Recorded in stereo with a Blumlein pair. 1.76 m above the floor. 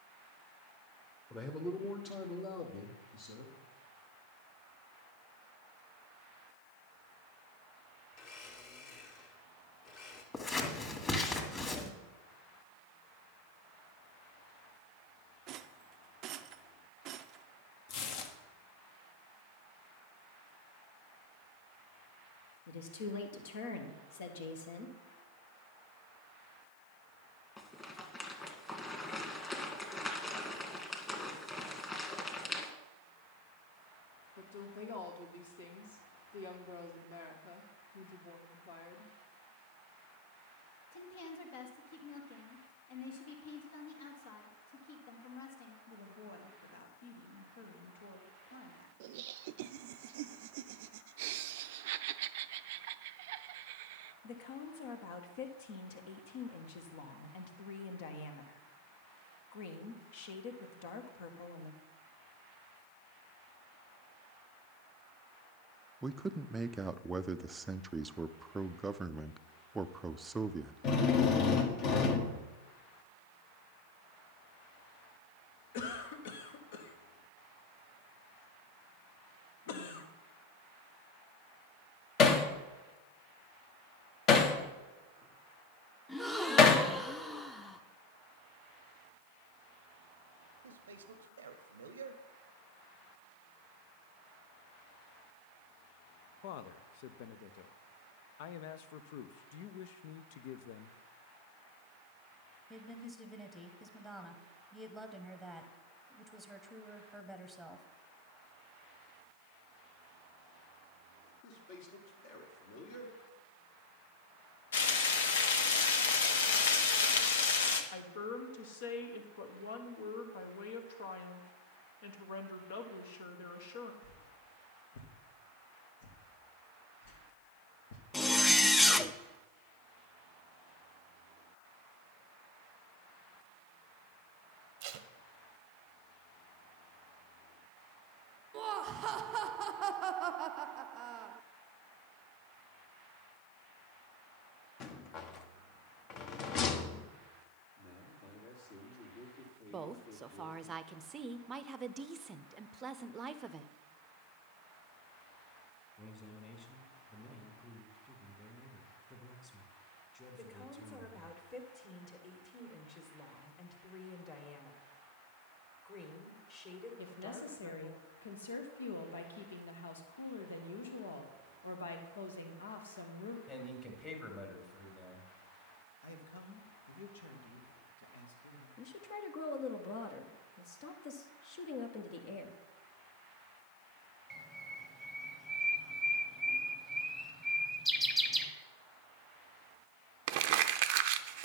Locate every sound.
1.3 s a man speaking: 15° left, 1.3 m; by 3.5 s 60° left, 1.8 m
8.1 s a blender: 40° left, 2 m
10.3 s scissors: 20° left, 2 m
15.5 s a rattle: 35° right, 0.6 m
17.9 s tearing paper: 45° left, 1.3 m
22.7 s a woman speaking: 55° left, 1.5 m
27.6 s a rattle: 10° left, 1.8 m
34.4 s a woman speaking: 65° left, 2 m
40.9 s a woman speaking: 55° left, 2.0 m
45.9 s a woman speaking: 65° left, 1.7 m
49.0 s laughter: 55° right, 0.6 m
54.2 s a woman speaking: 50° left, 1.3 m
66.0 s a man speaking: 10° right, 0.5 m
70.8 s a drill: 40° left, 1.3 m
75.7 s a cough: 55° left, 1.4 m
82.2 s hammering: 35° left, 1.1 m
86.1 s a gasp: 10° left, 0.9 m
90.6 s a man speaking: 70° right, 0.8 m
96.4 s a man speaking: 50° left, 0.6 m
102.7 s a woman speaking: 5° left, 1.3 m
111.4 s a man speaking: 50° left, 2 m
114.7 s frying: 60° left, 1.1 m
117.9 s a woman speaking: 55° left, 1.4 m
124.0 s a whoosh: 60° left, 1.4 m
128.1 s a zipper: 10° left, 0.6 m
134.8 s tape being pulled: 45° right, 0.8 m
138.5 s laughter: 35° right, 0.5 m
144.8 s a rattle: 35° left, 1.0 m
147.8 s a man speaking: 55° left, 2 m
149.7 s a woman speaking: 20° right, 0.7 m
156.0 s a man speaking: 20° left, 2.5 m
160.3 s a woman speaking: 30° left, 2 m
167.0 s a woman speaking: 70° left, 1.4 m
173.5 s a man speaking: 25° left, 2.5 m
176.0 s a man speaking: 70° left, 1.4 m
178.8 s a woman speaking: 45° left, 1.2 m
184.3 s a bird: 5° left, 1.3 m
190.3 s crumpling: 50° right, 0.6 m